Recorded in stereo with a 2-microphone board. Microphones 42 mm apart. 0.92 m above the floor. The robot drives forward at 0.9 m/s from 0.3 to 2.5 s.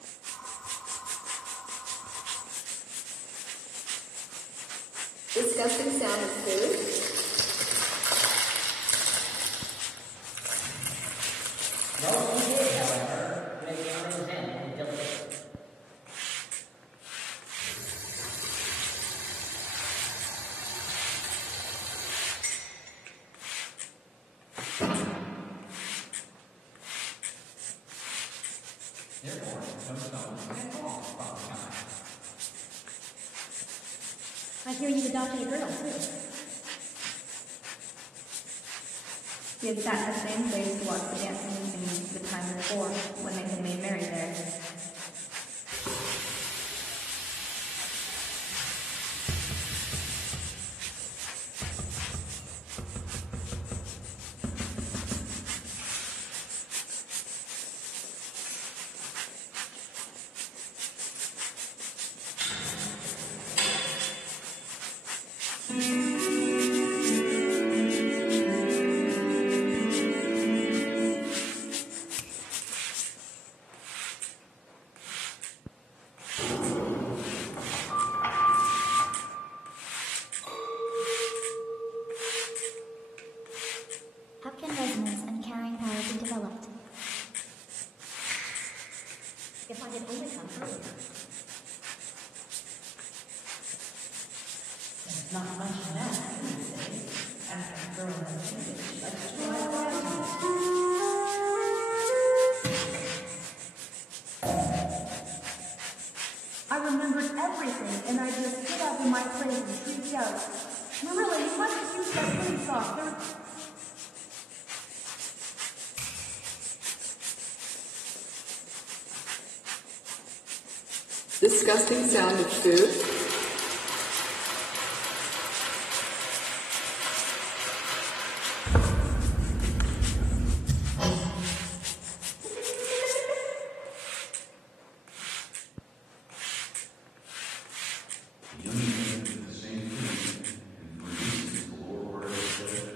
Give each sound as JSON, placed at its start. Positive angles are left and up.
{"t": 5.3, "sound": "crumpling", "side_deg": -75, "distance_m": 1.3}
{"t": 12.0, "sound": "a man speaking", "side_deg": -25, "distance_m": 4.0}
{"t": 17.6, "sound": "a running tap", "side_deg": -80, "distance_m": 0.9}
{"t": 22.4, "sound": "dishes clattering", "side_deg": -75, "distance_m": 0.9}
{"t": 24.7, "sound": "a thud", "side_deg": -70, "distance_m": 2.5}
{"t": 29.2, "sound": "a man speaking", "side_deg": -25, "distance_m": 4.0}
{"t": 34.6, "sound": "a woman speaking", "side_deg": 10, "distance_m": 1.2}
{"t": 39.6, "sound": "a woman speaking", "side_deg": 35, "distance_m": 1.1}
{"t": 45.7, "sound": "frying", "side_deg": -15, "distance_m": 3.5}
{"t": 49.3, "sound": "tapping", "side_deg": -30, "distance_m": 0.9}
{"t": 55.6, "sound": "tearing paper", "side_deg": -40, "distance_m": 2.0}
{"t": 62.4, "sound": "a microwave", "side_deg": -35, "distance_m": 4.0}
{"t": 65.7, "sound": "a piano", "side_deg": -35, "distance_m": 3.5}
{"t": 72.2, "sound": "a finger snap", "side_deg": 20, "distance_m": 0.5}
{"t": 76.4, "sound": "a sliding door", "side_deg": 70, "distance_m": 1.0}
{"t": 80.4, "sound": "a clink", "side_deg": 5, "distance_m": 4.0}
{"t": 84.4, "sound": "a woman speaking", "side_deg": -5, "distance_m": 0.5}
{"t": 88.3, "sound": "a finger snap", "side_deg": -15, "distance_m": 3.0}
{"t": 89.7, "sound": "a woman speaking", "side_deg": -75, "distance_m": 1.1}
{"t": 95.0, "sound": "a woman speaking", "side_deg": -25, "distance_m": 3.0}
{"t": 99.4, "sound": "a flute", "side_deg": -50, "distance_m": 0.6}
{"t": 102.6, "sound": "crushing", "side_deg": -55, "distance_m": 1.7}
{"t": 104.4, "sound": "a pop", "side_deg": -75, "distance_m": 2.5}
{"t": 106.7, "sound": "a woman speaking", "side_deg": -60, "distance_m": 1.0}
{"t": 112.1, "sound": "throat clearing", "side_deg": -80, "distance_m": 2.5}
{"t": 116.0, "sound": "a finger snap", "side_deg": -40, "distance_m": 3.0}
{"t": 121.4, "sound": "crumpling", "side_deg": 55, "distance_m": 0.5}
{"t": 123.0, "sound": "a rattle", "side_deg": 5, "distance_m": 2.5}
{"t": 128.7, "sound": "a zipper", "side_deg": 70, "distance_m": 0.9}
{"t": 130.7, "sound": "hammering", "side_deg": -5, "distance_m": 1.0}
{"t": 132.4, "sound": "laughter", "side_deg": -35, "distance_m": 1.5}
{"t": 138.5, "sound": "a man speaking", "side_deg": -40, "distance_m": 3.0}